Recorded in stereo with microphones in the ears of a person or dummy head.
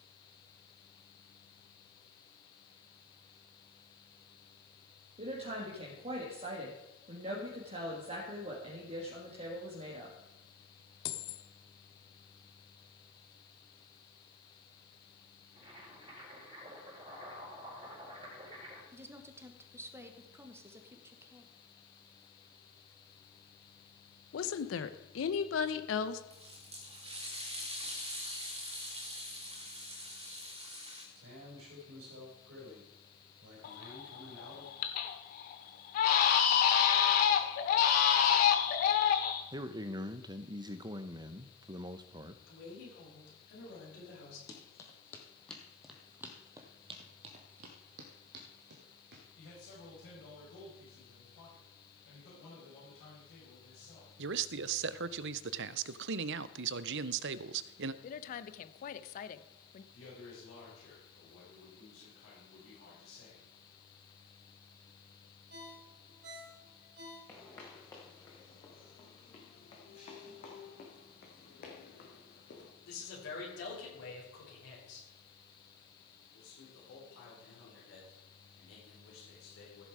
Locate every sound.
5.2 s a woman speaking: 35° right (ahead or behind), 1.9 m
11.1 s a dropped coin: 60° left (ahead or behind), 1.1 m
15.6 s boiling: 30° right (ahead or behind), 4.5 m
18.9 s a woman speaking: 15° right (ahead or behind), 1.3 m
24.3 s a woman speaking: 75° left (ahead or behind), 0.9 m
26.3 s a running tap: 30° right (ahead or behind), 1.3 m
31.1 s a man speaking: 80° right, 4.5 m
33.6 s a baby crying: 45° left (ahead or behind), 1.0 m
39.5 s a man speaking: 20° right (ahead or behind), 0.6 m
42.5 s a woman speaking: 85° left, 8 m
44.5 s running footsteps: 20° left (ahead or behind), 2.5 m; by 49.2 s 65° right (ahead or behind), 3 m
49.4 s a man speaking: 70° left (ahead or behind), 5 m
54.2 s a man speaking: 65° right (ahead or behind), 0.6 m
58.0 s a woman speaking: 45° left (ahead or behind), 0.8 m
59.9 s a man speaking: 85° left, 5.5 m
65.5 s a ringtone: 55° right (ahead or behind), 3.5 m
67.3 s footsteps: 15° left (ahead or behind), 3.5 m; by 72.7 s 65° left (ahead or behind), 3 m
72.8 s a man speaking: 75° left (ahead or behind), 6.5 m
76.3 s a man speaking: 85° left, 4 m